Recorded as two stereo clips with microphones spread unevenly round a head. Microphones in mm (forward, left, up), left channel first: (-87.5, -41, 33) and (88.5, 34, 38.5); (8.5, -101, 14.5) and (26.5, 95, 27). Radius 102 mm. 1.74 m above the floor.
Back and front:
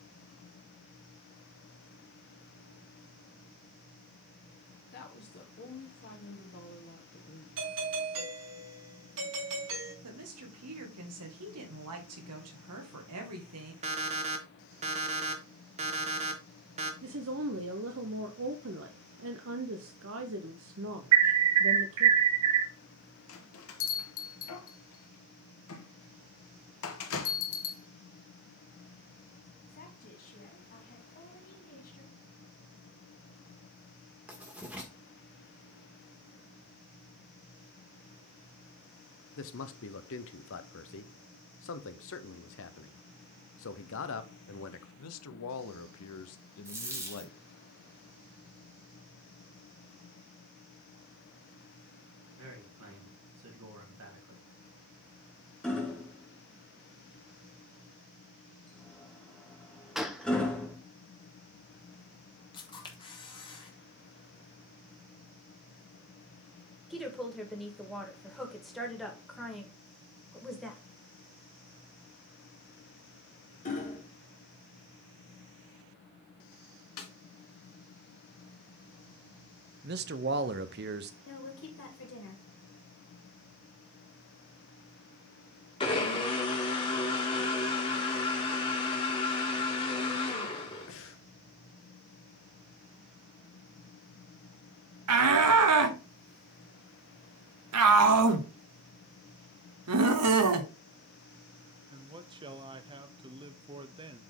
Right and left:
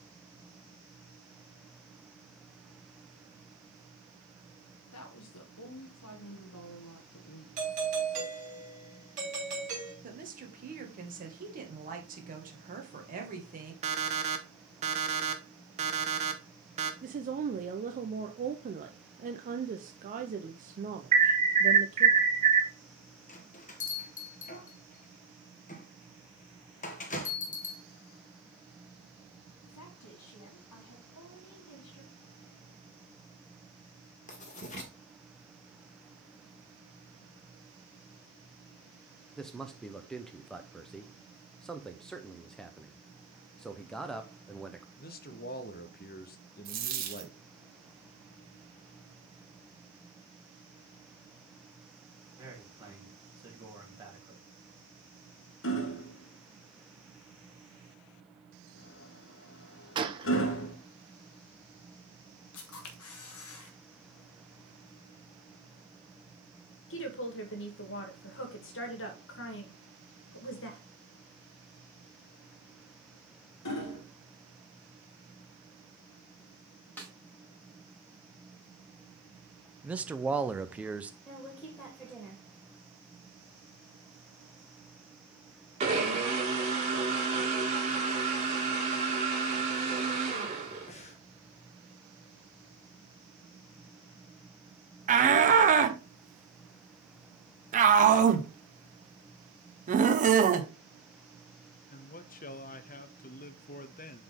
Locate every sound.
4.9 s a woman speaking: 115° right, 1.4 m
7.6 s a doorbell: 30° left, 4 m
10.0 s a woman speaking: 35° left, 2 m
13.8 s an alarm clock: 60° left, 0.9 m
17.0 s a woman speaking: 40° left, 0.7 m
21.1 s an alarm: 30° left, 2 m
23.3 s a bell: 150° right, 1.0 m
29.6 s a woman speaking: 110° right, 3 m
34.3 s writing: 55° right, 1.6 m
39.4 s a man speaking: 175° left, 0.8 m
45.0 s a man speaking: 145° right, 0.8 m
46.6 s a dropped coin: 95° left, 1.3 m
52.4 s a man speaking: 10° left, 3.5 m
55.6 s hammering: 70° right, 1.2 m
60.0 s a gunshot: 105° left, 0.6 m
62.5 s a camera shutter: 90° right, 1.4 m
66.9 s a woman speaking: 65° right, 1.7 m
73.7 s hammering: 105° right, 1.5 m
77.0 s a snare drum: straight behind, 2 m
79.8 s a man speaking: 5° left, 0.6 m
81.2 s a woman speaking: straight behind, 2.5 m
85.8 s a blender: 140° left, 1.9 m
90.9 s breathing: 155° right, 1.1 m
95.1 s a shout: 30° left, 1.3 m
101.9 s a man speaking: 45° right, 0.6 m